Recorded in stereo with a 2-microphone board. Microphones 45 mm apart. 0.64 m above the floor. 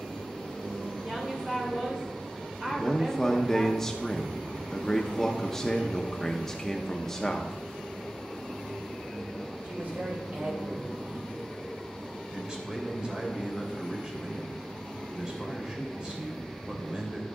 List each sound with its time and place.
1.0 s a woman speaking: 20° right (ahead or behind), 2.5 m
2.8 s a man speaking: 5° left (ahead or behind), 0.6 m
9.6 s a man speaking: 40° right (ahead or behind), 3 m
12.3 s a man speaking: 15° right (ahead or behind), 2.5 m